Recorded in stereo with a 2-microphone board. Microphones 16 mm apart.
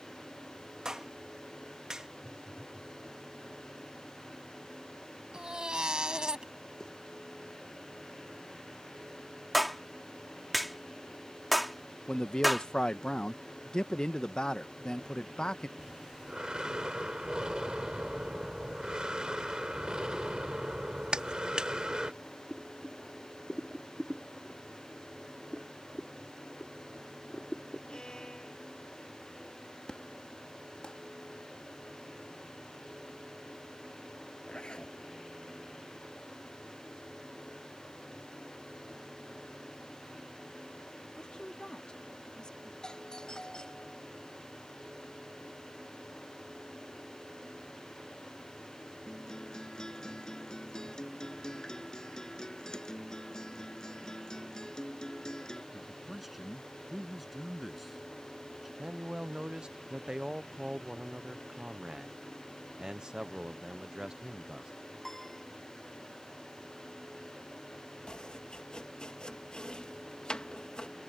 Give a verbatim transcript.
When the veal is fried brown, dip it into the batter, then put it back in. Samuel noticed that they all called one another comrade, and several of them addressed him thus.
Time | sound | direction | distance
0.8 | a clap | 50° right (ahead or behind) | ?
2.2 | a phone buzzing | 20° left (ahead or behind) | ?
5.3 | a baby crying | 60° right (ahead or behind) | ?
6.8 | footsteps | 45° left (ahead or behind) | ?
9.5 | a clap | 5° right (ahead or behind) | ?
12.1 | a man speaking | 55° left (ahead or behind) | ?
15.8 | breathing | 60° right (ahead or behind) | ?
21.1 | a clap | 70° right (ahead or behind) | ?
22.5 | boiling | 5° left (ahead or behind) | ?
27.9 | a violin | 55° left (ahead or behind) | ?
29.9 | an explosion | 75° left (ahead or behind) | ?
34.5 | a zipper | 70° left (ahead or behind) | ?
41.2 | a woman speaking | 65° left (ahead or behind) | ?
42.8 | a doorbell | 50° left (ahead or behind) | ?
49.1 | a guitar | 45° left (ahead or behind) | ?
55.7 | a man speaking | 10° right (ahead or behind) | ?
58.8 | a man speaking | 55° right (ahead or behind) | ?
65.0 | a piano | 10° left (ahead or behind) | ?
68.1 | chopping | 70° left (ahead or behind) | ?